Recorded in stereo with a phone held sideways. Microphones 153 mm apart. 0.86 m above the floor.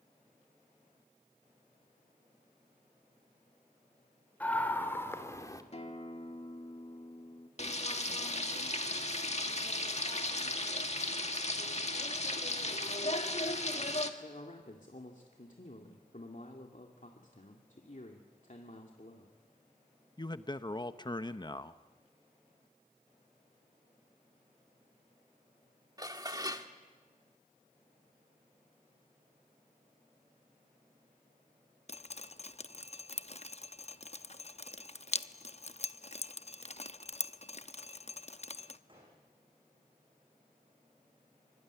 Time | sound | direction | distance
4.4 | a scream | 10° left (ahead or behind) | 3.5 m
5.7 | a guitar | 45° left (ahead or behind) | 2 m
7.6 | frying | 45° left (ahead or behind) | 1.6 m
14.2 | a man speaking | 55° left (ahead or behind) | 2.5 m
20.2 | a man speaking | 30° left (ahead or behind) | 0.9 m
26.0 | dishes clattering | 25° right (ahead or behind) | 1.6 m
31.9 | dripping | 45° left (ahead or behind) | 0.7 m
38.9 | a gunshot | 30° right (ahead or behind) | 9 m